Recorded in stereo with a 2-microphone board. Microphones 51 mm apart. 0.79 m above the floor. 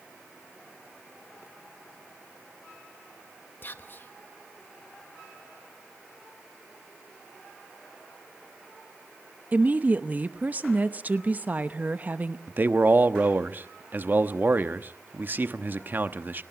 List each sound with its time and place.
3.6 s whispering: 45° left (ahead or behind), 1.0 m
9.5 s a woman speaking: 35° right (ahead or behind), 0.9 m
12.5 s a man speaking: 40° right (ahead or behind), 0.9 m